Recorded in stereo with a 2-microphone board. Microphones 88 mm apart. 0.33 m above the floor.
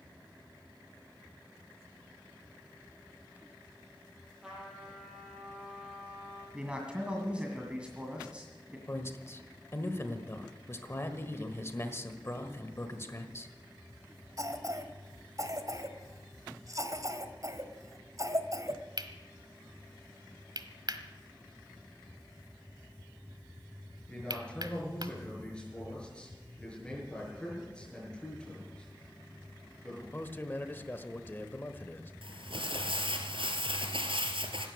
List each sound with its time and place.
4.4 s a trumpet: 5° right (ahead or behind), 5 m
6.5 s a man speaking: 15° right (ahead or behind), 2 m
8.9 s a man speaking: 30° left (ahead or behind), 1.4 m
14.4 s a cough: 40° right (ahead or behind), 1.6 m
19.0 s cutlery clinking: 55° right (ahead or behind), 1.1 m
24.1 s a man speaking: 10° left (ahead or behind), 6 m
30.1 s a man speaking: 25° left (ahead or behind), 1.0 m
32.2 s crumpling: 85° right, 1.7 m